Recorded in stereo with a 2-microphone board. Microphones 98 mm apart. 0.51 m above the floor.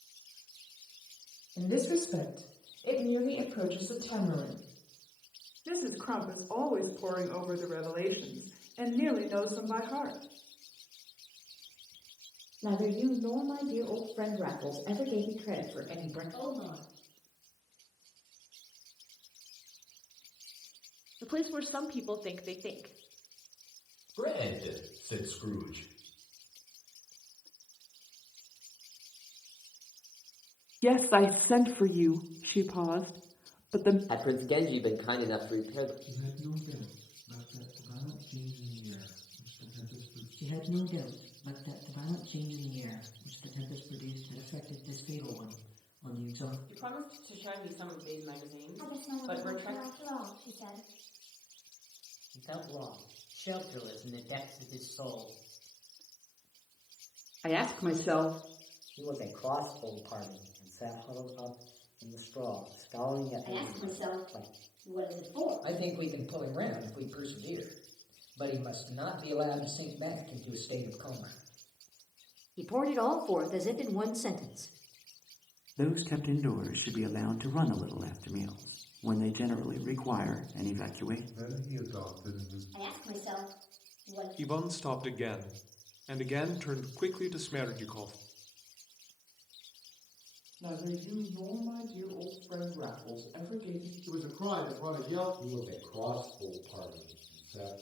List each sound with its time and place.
1.6 s a woman speaking: 45° left (ahead or behind), 4 m; by 4.6 s 70° left (ahead or behind), 3.5 m
5.7 s a woman speaking: 20° right (ahead or behind), 2.0 m
12.6 s a woman speaking: 40° right (ahead or behind), 1.6 m
16.3 s a woman speaking: 70° left (ahead or behind), 4.5 m
21.2 s a woman speaking: 10° right (ahead or behind), 0.9 m
24.2 s a man speaking: 60° left (ahead or behind), 3 m
30.8 s a woman speaking: 15° left (ahead or behind), 0.7 m
34.1 s a man speaking: 55° left (ahead or behind), 1.1 m
36.0 s a man speaking: 45° right (ahead or behind), 5.5 m
40.4 s a man speaking: 80° left, 3.5 m
46.7 s a woman speaking: 60° right (ahead or behind), 3 m
48.8 s a woman speaking: 50° left (ahead or behind), 3.5 m
52.3 s a man speaking: 45° left (ahead or behind), 2 m
57.4 s a woman speaking: 10° right (ahead or behind), 0.8 m
59.0 s a man speaking: 30° left (ahead or behind), 2 m
63.5 s a woman speaking: 70° right (ahead or behind), 5.5 m
65.6 s a man speaking: 65° right (ahead or behind), 2.5 m
72.6 s a woman speaking: 5° right (ahead or behind), 1.1 m
75.8 s a man speaking: 25° left (ahead or behind), 1.1 m
81.3 s a man speaking: 35° right (ahead or behind), 3 m
82.7 s a woman speaking: 75° right (ahead or behind), 3.5 m
84.4 s a man speaking: centre (ahead or behind), 1.0 m
90.6 s a woman speaking: 65° right (ahead or behind), 4 m
94.1 s a man speaking: 55° right (ahead or behind), 3.5 m
95.4 s a man speaking: 70° right (ahead or behind), 5 m